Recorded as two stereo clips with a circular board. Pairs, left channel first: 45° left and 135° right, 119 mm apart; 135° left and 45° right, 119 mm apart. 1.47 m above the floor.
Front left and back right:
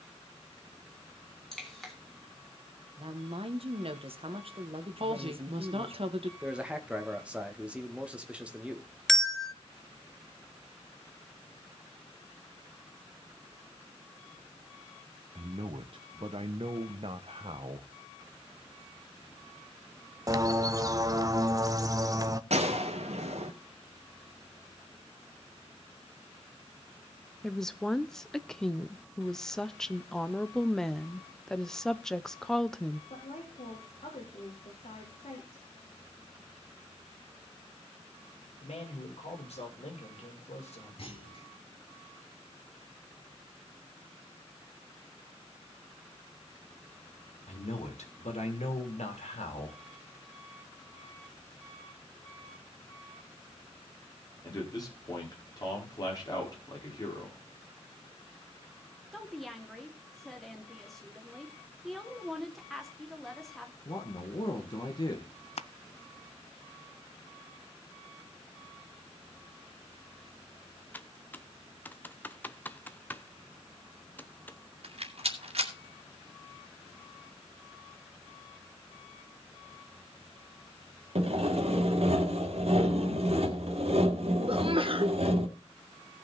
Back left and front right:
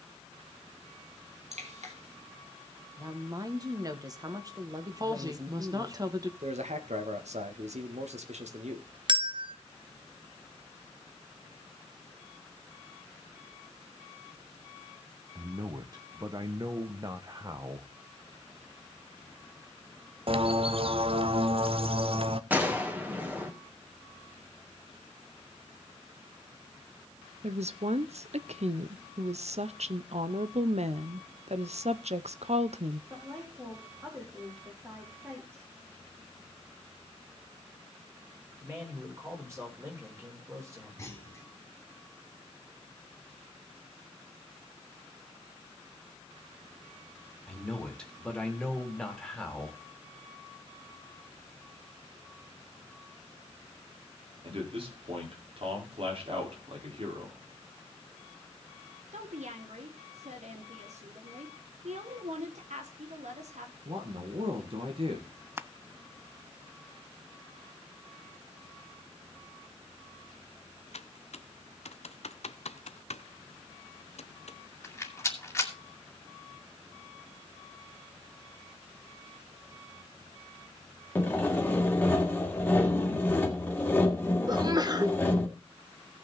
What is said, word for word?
Now mind you notice how much the luggage Halsey must huge. not tell the... There's a hack driver outside who's even more suspicious than you. I know it, but I know not how. There was once a king who was such an honorable man that his subjects called him But I like to have other things besides sight. The man who had called himself Lyndon came close to him. I know it, but I know not how. And at this point, Tom flashed out like a hero. Don't be angry, said Anthea soothingly. We only wanted to ask you to let us have... What in the world do I do?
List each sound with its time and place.
1.5 s dripping: 40° right, 3 m
3.0 s a woman speaking: 100° right, 1.7 m
5.0 s a woman speaking: 100° right, 1.7 m
6.4 s a man speaking: 55° right, 1.7 m
9.1 s a bell: 40° right, 1.1 m
15.3 s a man speaking: 100° right, 0.9 m
20.3 s a bird: 80° right, 0.7 m
22.5 s a gunshot: 120° right, 1.9 m
27.4 s a woman speaking: 40° right, 0.8 m
33.1 s a woman speaking: 20° left, 4 m
38.6 s a man speaking: 20° left, 4.5 m
41.0 s a clunk: 70° left, 3 m
47.5 s a man speaking: 50° left, 3 m
54.4 s a man speaking: 10° right, 4.5 m
59.1 s a woman speaking: 45° right, 2.5 m
63.9 s a man speaking: 5° right, 1.9 m
65.6 s crushing: 25° left, 0.5 m
70.9 s typing on a keyboard: 120° left, 0.8 m
74.8 s a rattle: 160° right, 2 m
81.2 s sawing: 150° right, 2 m
84.5 s a sneeze: 100° right, 1.4 m